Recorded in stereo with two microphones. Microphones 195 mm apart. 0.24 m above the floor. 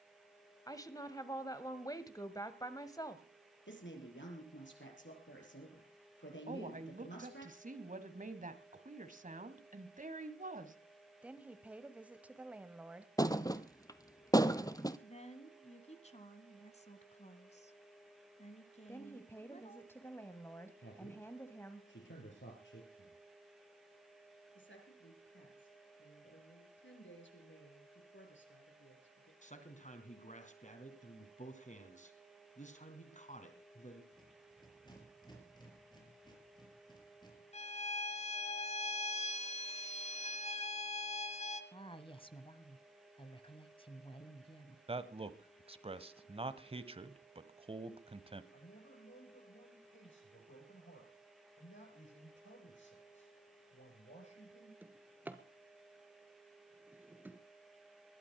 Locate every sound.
0.7 s a woman speaking: 20° left (ahead or behind), 1.1 m
3.7 s a woman speaking: 70° left (ahead or behind), 5 m
6.5 s a woman speaking: 45° right (ahead or behind), 1.6 m
11.2 s a woman speaking: 5° right (ahead or behind), 1.0 m
13.2 s a thud: 20° left (ahead or behind), 0.7 m
15.0 s a woman speaking: 35° left (ahead or behind), 1.8 m
18.9 s a woman speaking: 10° left (ahead or behind), 1.1 m
20.8 s a man speaking: 75° left (ahead or behind), 4 m
24.6 s a woman speaking: 75° left (ahead or behind), 5 m
29.4 s a man speaking: 40° left (ahead or behind), 2.5 m
34.1 s a rattle: 20° left (ahead or behind), 5 m
37.5 s a violin: 30° left (ahead or behind), 1.2 m
41.7 s a woman speaking: 25° left (ahead or behind), 1.4 m
44.9 s a man speaking: 30° right (ahead or behind), 1.0 m
48.5 s a man speaking: 75° left (ahead or behind), 9 m
54.8 s a drawer: 10° right (ahead or behind), 1.1 m